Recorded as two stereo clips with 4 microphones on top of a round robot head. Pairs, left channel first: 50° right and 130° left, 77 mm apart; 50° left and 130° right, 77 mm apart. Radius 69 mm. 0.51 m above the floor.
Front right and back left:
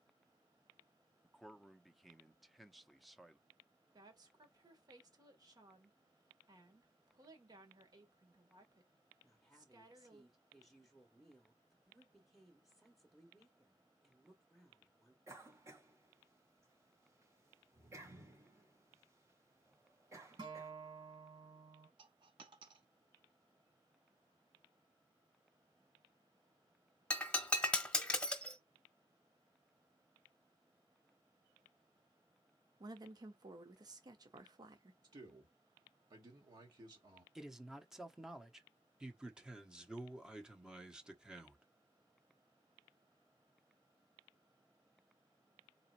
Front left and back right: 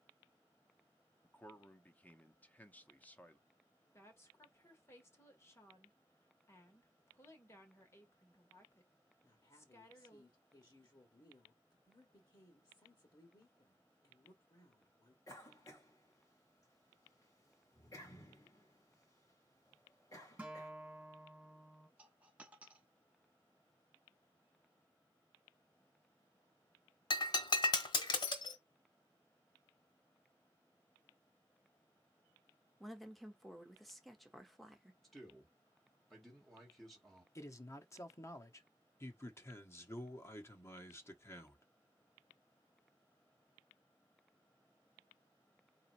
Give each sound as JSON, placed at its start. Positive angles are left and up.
{"t": 1.2, "sound": "a man speaking", "azimuth_deg": 45, "distance_m": 0.7}
{"t": 3.9, "sound": "a woman speaking", "azimuth_deg": 100, "distance_m": 1.9}
{"t": 9.2, "sound": "a woman speaking", "azimuth_deg": 40, "distance_m": 1.4}
{"t": 15.3, "sound": "a cough", "azimuth_deg": 85, "distance_m": 2.5}
{"t": 20.4, "sound": "a guitar", "azimuth_deg": 155, "distance_m": 2.5}
{"t": 22.0, "sound": "a dropped coin", "azimuth_deg": 155, "distance_m": 1.0}
{"t": 27.1, "sound": "breaking glass", "azimuth_deg": 25, "distance_m": 1.3}
{"t": 32.8, "sound": "a woman speaking", "azimuth_deg": 140, "distance_m": 1.2}
{"t": 35.0, "sound": "a man speaking", "azimuth_deg": 135, "distance_m": 1.7}
{"t": 37.4, "sound": "a man speaking", "azimuth_deg": 50, "distance_m": 0.9}
{"t": 39.0, "sound": "a man speaking", "azimuth_deg": 60, "distance_m": 1.2}